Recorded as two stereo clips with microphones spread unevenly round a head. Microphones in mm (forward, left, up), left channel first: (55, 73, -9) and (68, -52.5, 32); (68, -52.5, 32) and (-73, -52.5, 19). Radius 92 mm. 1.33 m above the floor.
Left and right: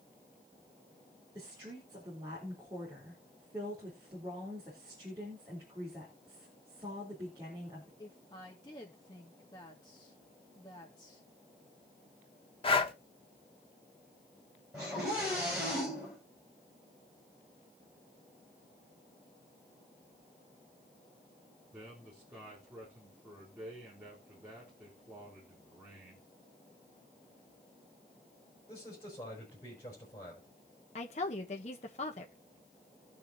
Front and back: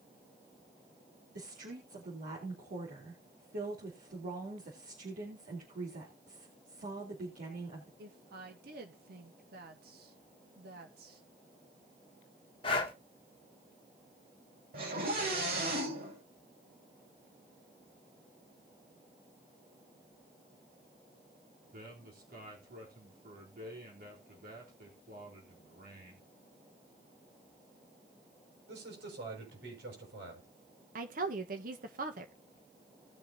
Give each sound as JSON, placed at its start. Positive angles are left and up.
{"t": 1.4, "sound": "a woman speaking", "azimuth_deg": -155, "distance_m": 4.0}
{"t": 8.0, "sound": "a woman speaking", "azimuth_deg": 160, "distance_m": 2.0}
{"t": 12.6, "sound": "breathing", "azimuth_deg": 65, "distance_m": 1.3}
{"t": 14.7, "sound": "a scream", "azimuth_deg": -165, "distance_m": 6.5}
{"t": 21.7, "sound": "a man speaking", "azimuth_deg": -165, "distance_m": 4.0}
{"t": 28.7, "sound": "a man speaking", "azimuth_deg": 165, "distance_m": 7.0}
{"t": 30.9, "sound": "a woman speaking", "azimuth_deg": 140, "distance_m": 1.4}